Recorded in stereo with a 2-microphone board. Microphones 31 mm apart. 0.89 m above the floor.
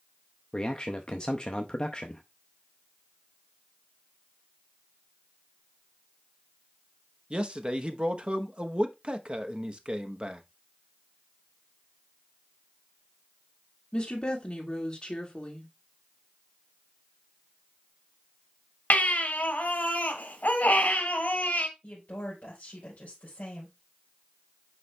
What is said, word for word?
Reaction of consumption on production. Yesterday he brought home a woodpecker in his game bag. Mister Bethany rose cheerfully. He adored Bathsheba just the same.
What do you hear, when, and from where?
0.5 s a man speaking: 30° left (ahead or behind), 0.6 m
7.3 s a man speaking: 35° right (ahead or behind), 1.0 m
13.9 s a woman speaking: 30° left (ahead or behind), 2.5 m
18.9 s a baby crying: 65° left (ahead or behind), 1.8 m
21.8 s a woman speaking: 55° left (ahead or behind), 3.5 m